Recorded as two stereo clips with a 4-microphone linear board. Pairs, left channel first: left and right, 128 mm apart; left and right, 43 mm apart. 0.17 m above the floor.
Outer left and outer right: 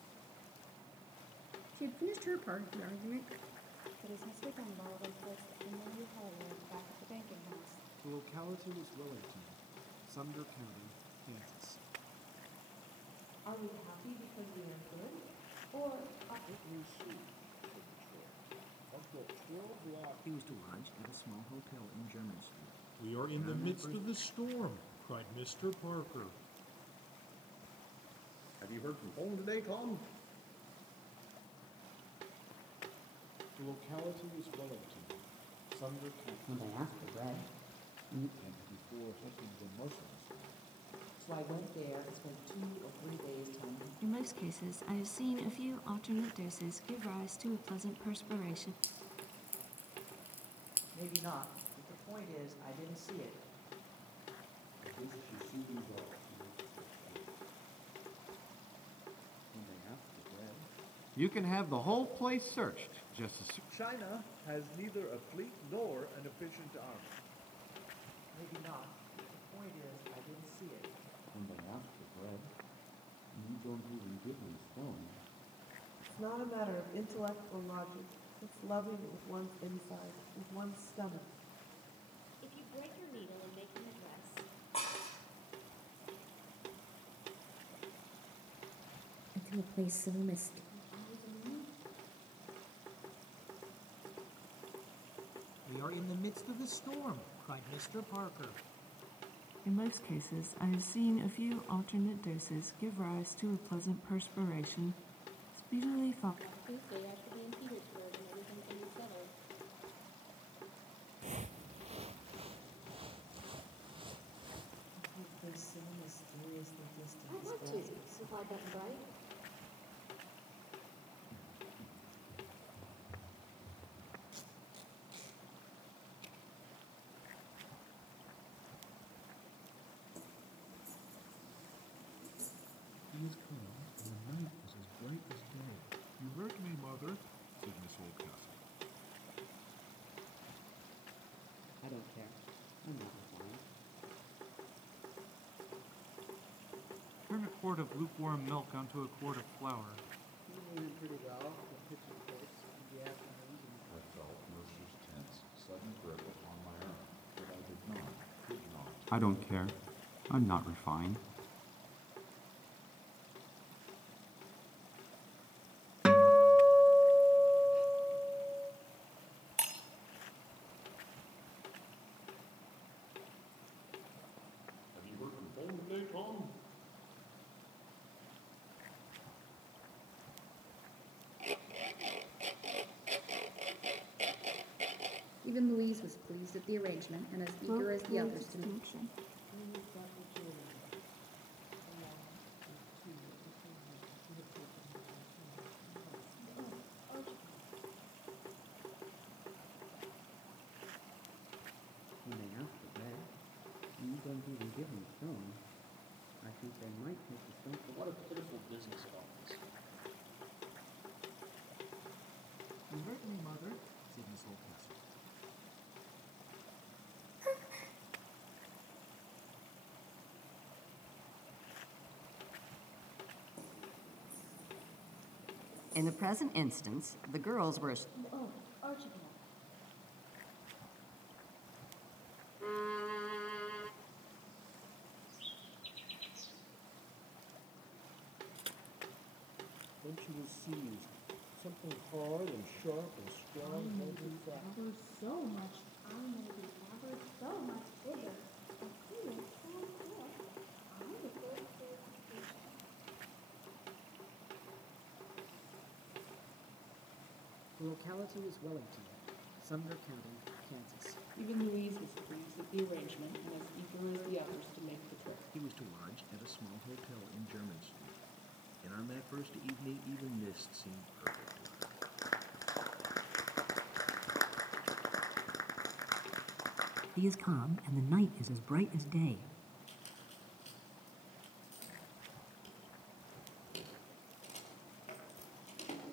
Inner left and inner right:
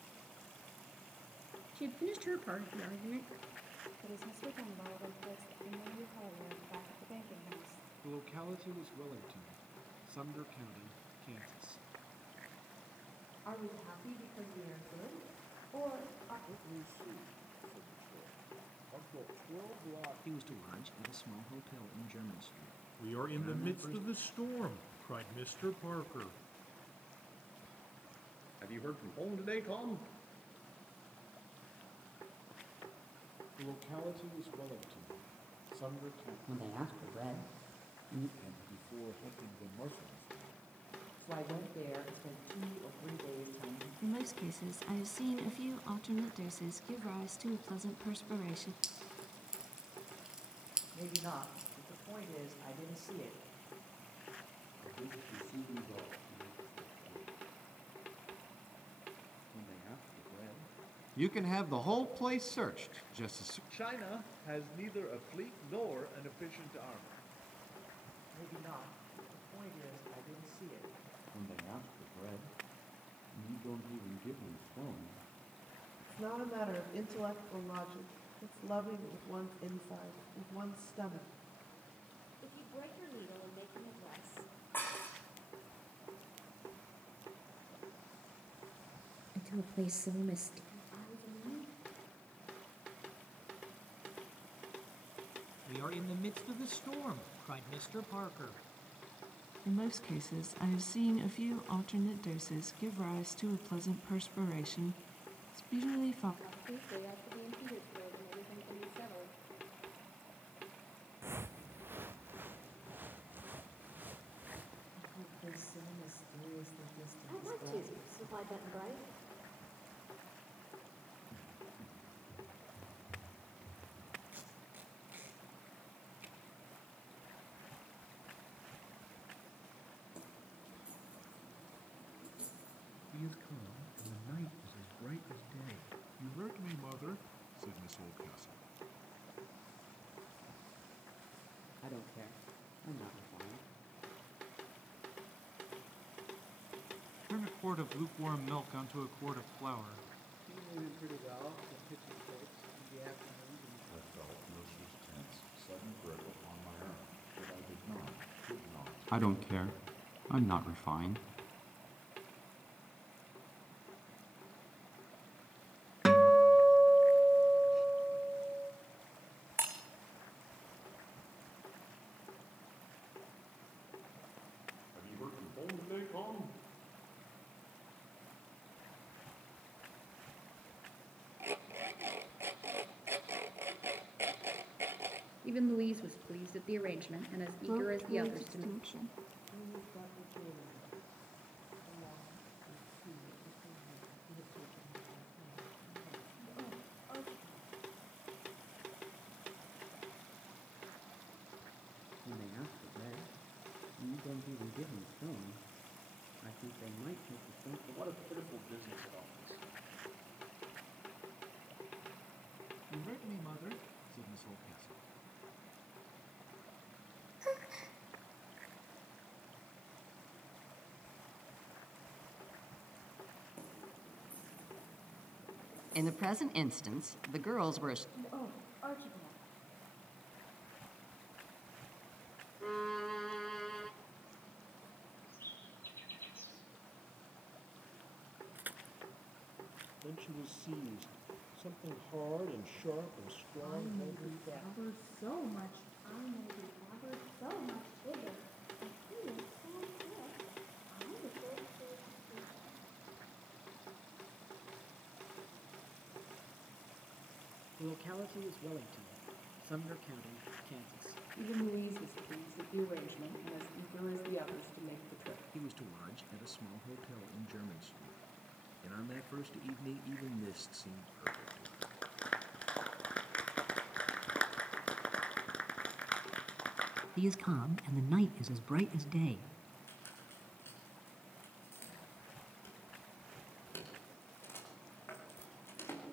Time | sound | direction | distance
1.8 | a woman speaking | 20° right (ahead or behind) | 2.5 m
4.0 | a woman speaking | 5° right (ahead or behind) | 4.5 m
8.0 | a man speaking | 25° right (ahead or behind) | 1.5 m
13.4 | a woman speaking | 40° left (ahead or behind) | 8.5 m
16.5 | a man speaking | 70° right (ahead or behind) | 3 m
20.2 | a man speaking | 20° left (ahead or behind) | 1.9 m
23.0 | a man speaking | 45° left (ahead or behind) | 1.5 m
28.6 | a man speaking | 30° left (ahead or behind) | 2.5 m
33.6 | a man speaking | centre (ahead or behind) | 5 m
36.5 | a man speaking | 25° right (ahead or behind) | 6 m
38.4 | a man speaking | 50° left (ahead or behind) | 3.5 m
41.2 | a woman speaking | 40° left (ahead or behind) | 7 m
44.0 | a woman speaking | centre (ahead or behind) | 1.4 m
48.8 | dripping | 15° right (ahead or behind) | 1.7 m
50.9 | a man speaking | centre (ahead or behind) | 7.5 m
54.8 | a man speaking | 60° left (ahead or behind) | 10 m
59.5 | a man speaking | 25° left (ahead or behind) | 3 m
61.2 | a man speaking | 15° left (ahead or behind) | 1.1 m
63.7 | a man speaking | 25° left (ahead or behind) | 2.5 m
68.3 | a man speaking | 20° right (ahead or behind) | 8 m
71.3 | a man speaking | 40° left (ahead or behind) | 4.5 m
76.0 | a woman speaking | 20° left (ahead or behind) | 4 m
82.4 | a woman speaking | 70° left (ahead or behind) | 4.5 m
84.7 | dishes clattering | 50° left (ahead or behind) | 9.5 m
89.3 | a woman speaking | 15° right (ahead or behind) | 2.5 m
90.7 | a woman speaking | 40° left (ahead or behind) | 6 m
95.7 | a man speaking | 30° left (ahead or behind) | 1.4 m
99.7 | a woman speaking | 15° left (ahead or behind) | 1.0 m
106.4 | a woman speaking | 55° left (ahead or behind) | 5 m
111.2 | footsteps | 70° right (ahead or behind) | 0.7 m
115.0 | a woman speaking | 60° left (ahead or behind) | 6.5 m
117.3 | a woman speaking | 35° right (ahead or behind) | 6.5 m
121.3 | a cupboard door | 70° left (ahead or behind) | 9.5 m
124.3 | tape being pulled | 35° right (ahead or behind) | 5 m
130.2 | keys jangling | 25° right (ahead or behind) | 3.5 m
133.1 | a man speaking | 45° left (ahead or behind) | 2 m
136.2 | a man speaking | 15° right (ahead or behind) | 1.1 m
141.8 | a man speaking | 70° left (ahead or behind) | 3 m
147.3 | a man speaking | 15° right (ahead or behind) | 1.1 m
150.5 | a man speaking | 25° right (ahead or behind) | 3.5 m
153.9 | a man speaking | 5° left (ahead or behind) | 6 m
159.1 | a man speaking | 15° left (ahead or behind) | 1.0 m
166.1 | a guitar | 5° right (ahead or behind) | 0.6 m
169.6 | breaking glass | 65° right (ahead or behind) | 4 m
174.9 | a man speaking | 60° left (ahead or behind) | 6 m
181.4 | an alarm clock | 70° right (ahead or behind) | 1.5 m
185.4 | a woman speaking | 25° right (ahead or behind) | 2.5 m
187.7 | a woman speaking | 20° right (ahead or behind) | 1.2 m
189.5 | a woman speaking | 45° left (ahead or behind) | 4.5 m
196.4 | a woman speaking | 70° left (ahead or behind) | 5.5 m
202.2 | a man speaking | 25° left (ahead or behind) | 2.5 m
207.9 | a man speaking | 45° right (ahead or behind) | 5 m
212.9 | a man speaking | 25° left (ahead or behind) | 1.6 m
217.4 | a gasp | 15° right (ahead or behind) | 2 m
223.6 | keys jangling | 35° left (ahead or behind) | 8.5 m
225.9 | a woman speaking | 20° right (ahead or behind) | 1.0 m
228.2 | a woman speaking | 50° left (ahead or behind) | 6 m
232.6 | a violin | 10° left (ahead or behind) | 1.5 m
235.3 | a bird | 60° left (ahead or behind) | 5.5 m
238.6 | crushing | 50° right (ahead or behind) | 1.1 m
240.0 | a man speaking | 20° right (ahead or behind) | 3 m
243.6 | a woman speaking | 55° left (ahead or behind) | 2.5 m
246.0 | a woman speaking | 20° left (ahead or behind) | 5.5 m
251.4 | a woman speaking | 40° right (ahead or behind) | 6 m
257.8 | a man speaking | 30° right (ahead or behind) | 2 m
261.4 | a woman speaking | 65° left (ahead or behind) | 5.5 m
265.5 | a man speaking | 10° right (ahead or behind) | 1.5 m
271.3 | a clap | 30° left (ahead or behind) | 1.8 m
277.2 | a man speaking | 20° right (ahead or behind) | 1.2 m
279.9 | a squeak | 65° left (ahead or behind) | 9 m